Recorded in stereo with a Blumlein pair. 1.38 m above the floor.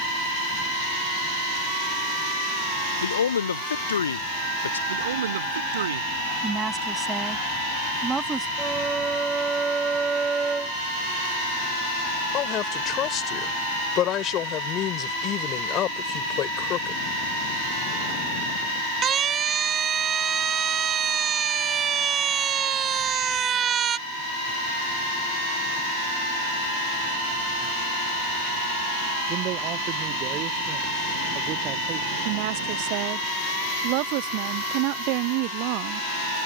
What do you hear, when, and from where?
3.0 s a man speaking: 70° left
4.9 s a man speaking: 65° right
6.4 s a woman speaking: 15° right
8.6 s a flute: 15° right
12.3 s a woman speaking: 30° left
19.0 s a siren: 25° right
29.3 s a man speaking: 35° right
32.2 s a woman speaking: 45° right